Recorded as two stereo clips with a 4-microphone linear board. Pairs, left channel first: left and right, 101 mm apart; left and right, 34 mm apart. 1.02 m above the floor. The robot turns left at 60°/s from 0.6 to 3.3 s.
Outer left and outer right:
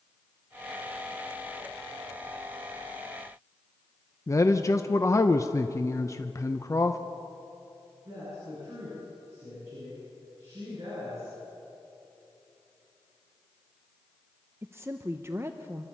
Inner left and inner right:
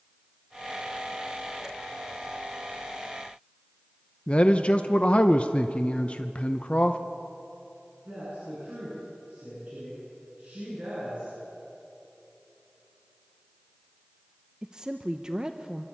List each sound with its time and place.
4.3 s a man speaking: 30° left (ahead or behind), 0.7 m
8.1 s a woman speaking: 30° right (ahead or behind), 9.5 m
14.6 s a woman speaking: 25° right (ahead or behind), 0.8 m